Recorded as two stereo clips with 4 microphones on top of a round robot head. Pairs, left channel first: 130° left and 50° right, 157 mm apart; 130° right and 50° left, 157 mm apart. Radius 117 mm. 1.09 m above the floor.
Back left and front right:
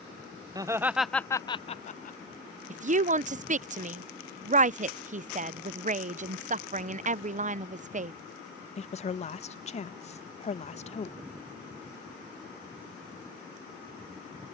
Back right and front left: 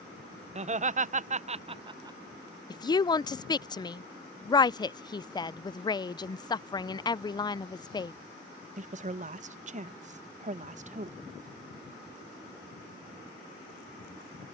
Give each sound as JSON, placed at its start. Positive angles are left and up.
{"t": 0.6, "sound": "laughter", "azimuth_deg": 15}
{"t": 2.7, "sound": "a woman speaking", "azimuth_deg": -70}
{"t": 8.8, "sound": "a woman speaking", "azimuth_deg": 85}